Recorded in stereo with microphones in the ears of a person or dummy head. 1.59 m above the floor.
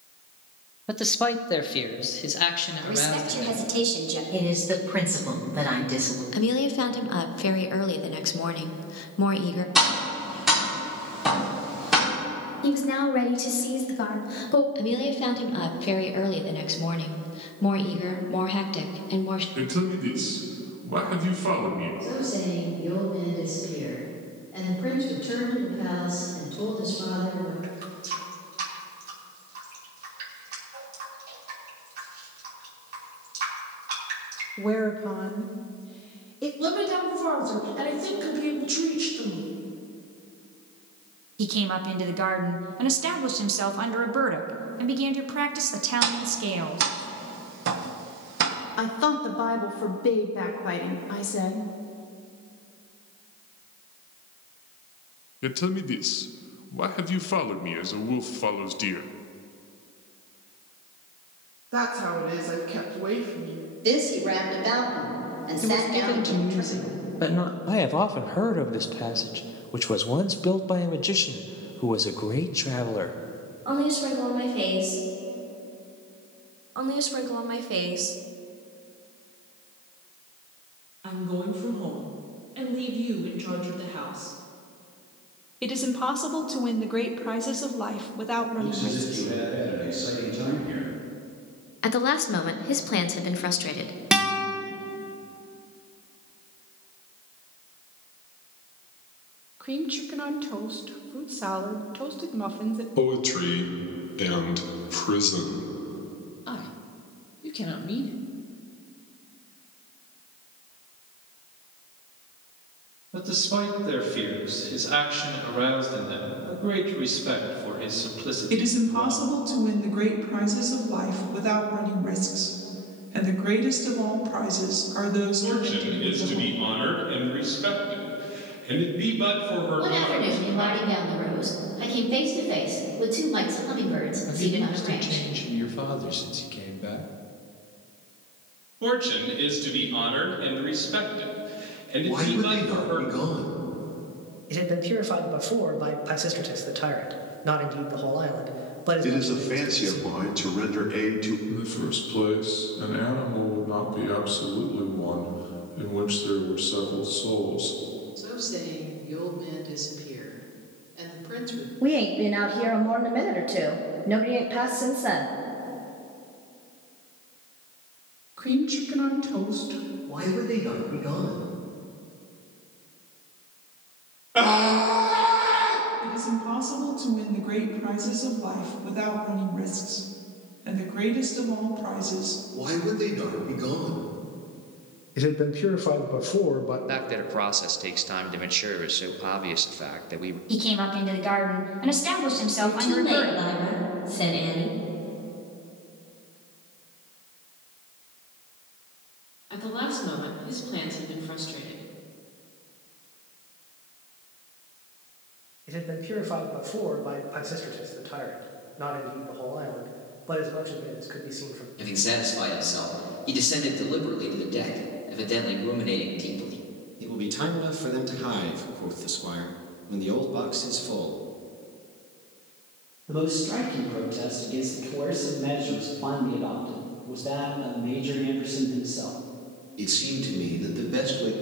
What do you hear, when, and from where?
0.9 s a man speaking: 5° right (ahead or behind), 0.6 m; by 3.8 s 60° left (ahead or behind), 1.6 m
2.8 s a woman speaking: 80° right, 1.3 m
4.3 s a woman speaking: 10° right (ahead or behind), 1.6 m
6.3 s a woman speaking: 85° left, 0.8 m
9.8 s tapping: centre (ahead or behind), 4.5 m
12.6 s a woman speaking: 60° left (ahead or behind), 1.3 m
14.8 s a woman speaking: 30° left (ahead or behind), 1.3 m
19.6 s a man speaking: 60° right (ahead or behind), 2.5 m
22.0 s a woman speaking: 15° left (ahead or behind), 4 m
27.6 s a running tap: 55° right (ahead or behind), 3.5 m
34.6 s a woman speaking: 5° right (ahead or behind), 0.9 m
36.6 s a woman speaking: 65° right (ahead or behind), 4 m
41.4 s a woman speaking: 80° right, 0.7 m
46.0 s tapping: 60° right (ahead or behind), 0.9 m
48.8 s a woman speaking: 70° left (ahead or behind), 0.7 m
55.4 s a man speaking: 60° left (ahead or behind), 0.7 m
61.7 s a woman speaking: 80° right, 1.2 m
63.8 s a woman speaking: 65° right (ahead or behind), 4 m
65.6 s a woman speaking: 20° left (ahead or behind), 0.9 m
67.7 s a man speaking: 15° left (ahead or behind), 0.6 m
73.7 s a woman speaking: 30° right (ahead or behind), 3.5 m
76.8 s a woman speaking: 70° right (ahead or behind), 0.9 m
81.0 s a woman speaking: 35° right (ahead or behind), 1.3 m
85.6 s a woman speaking: 5° left (ahead or behind), 1.2 m
88.6 s a man speaking: 35° right (ahead or behind), 4 m
91.8 s a woman speaking: 60° left (ahead or behind), 0.7 m
94.1 s a guitar: 5° right (ahead or behind), 1.1 m
99.6 s a woman speaking: 10° right (ahead or behind), 1.1 m
103.0 s a man speaking: 55° left (ahead or behind), 1.7 m
106.5 s a woman speaking: 25° left (ahead or behind), 1.3 m
113.1 s a man speaking: 55° right (ahead or behind), 2.5 m
118.5 s a woman speaking: 60° right (ahead or behind), 3 m
125.4 s a man speaking: 60° right (ahead or behind), 4.5 m
129.8 s a woman speaking: 30° right (ahead or behind), 4.5 m
134.3 s a man speaking: 55° left (ahead or behind), 1.5 m
138.8 s a man speaking: 85° right, 3 m
142.1 s a man speaking: 5° left (ahead or behind), 2.5 m
144.5 s a man speaking: 70° right (ahead or behind), 1.3 m
149.0 s a man speaking: 5° right (ahead or behind), 2.5 m
151.5 s a man speaking: 85° left, 2.5 m
158.2 s a woman speaking: 60° right (ahead or behind), 4.5 m
161.8 s a woman speaking: 10° right (ahead or behind), 1.0 m
168.4 s a woman speaking: 20° right (ahead or behind), 3 m
170.1 s a man speaking: 10° right (ahead or behind), 2 m
174.3 s a scream: 5° right (ahead or behind), 4.5 m
176.0 s a woman speaking: 45° right (ahead or behind), 2.5 m
182.5 s a man speaking: 55° right (ahead or behind), 4 m
185.2 s a man speaking: 65° left (ahead or behind), 0.7 m
186.9 s a man speaking: 55° right (ahead or behind), 0.8 m
190.5 s a woman speaking: 5° right (ahead or behind), 3 m
192.6 s a woman speaking: 30° left (ahead or behind), 4 m
199.5 s a woman speaking: 30° left (ahead or behind), 3.5 m
205.7 s a man speaking: 15° right (ahead or behind), 1.4 m
211.8 s a man speaking: 60° left (ahead or behind), 2.5 m
217.0 s a man speaking: 80° right, 1.8 m
223.1 s a man speaking: 15° right (ahead or behind), 1.7 m
229.8 s a man speaking: 85° right, 4 m